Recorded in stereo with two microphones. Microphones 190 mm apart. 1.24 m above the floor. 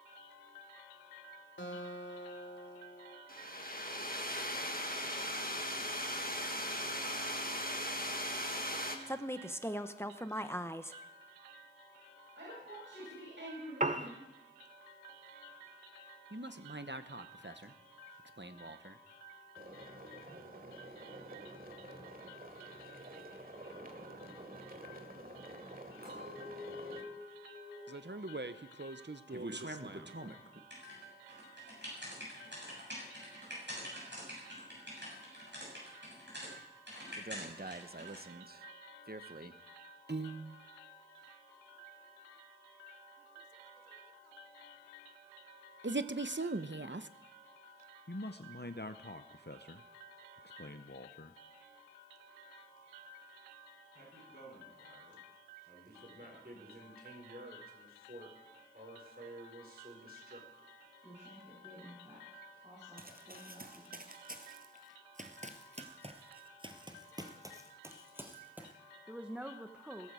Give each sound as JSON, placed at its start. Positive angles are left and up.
{"t": 1.6, "sound": "a guitar", "side_deg": 75, "distance_m": 2.0}
{"t": 3.3, "sound": "a hair dryer", "side_deg": 50, "distance_m": 1.5}
{"t": 9.1, "sound": "a woman speaking", "side_deg": 15, "distance_m": 1.0}
{"t": 12.4, "sound": "a woman speaking", "side_deg": -85, "distance_m": 5.5}
{"t": 13.8, "sound": "a piano", "side_deg": -45, "distance_m": 1.1}
{"t": 16.3, "sound": "a man speaking", "side_deg": -70, "distance_m": 1.1}
{"t": 19.6, "sound": "boiling", "side_deg": -50, "distance_m": 1.7}
{"t": 26.0, "sound": "a clink", "side_deg": -55, "distance_m": 8.5}
{"t": 27.9, "sound": "a man speaking", "side_deg": -70, "distance_m": 0.7}
{"t": 29.3, "sound": "a man speaking", "side_deg": -65, "distance_m": 1.4}
{"t": 30.7, "sound": "writing", "side_deg": -70, "distance_m": 7.0}
{"t": 37.2, "sound": "a man speaking", "side_deg": -55, "distance_m": 0.8}
{"t": 40.1, "sound": "a piano", "side_deg": -60, "distance_m": 1.0}
{"t": 45.8, "sound": "a woman speaking", "side_deg": -75, "distance_m": 0.8}
{"t": 48.1, "sound": "a man speaking", "side_deg": 60, "distance_m": 0.6}
{"t": 54.0, "sound": "a man speaking", "side_deg": -60, "distance_m": 10.0}
{"t": 55.9, "sound": "a man speaking", "side_deg": -55, "distance_m": 5.0}
{"t": 61.0, "sound": "a woman speaking", "side_deg": -35, "distance_m": 8.5}
{"t": 63.0, "sound": "running footsteps", "side_deg": -50, "distance_m": 2.0}
{"t": 69.1, "sound": "a woman speaking", "side_deg": -5, "distance_m": 0.8}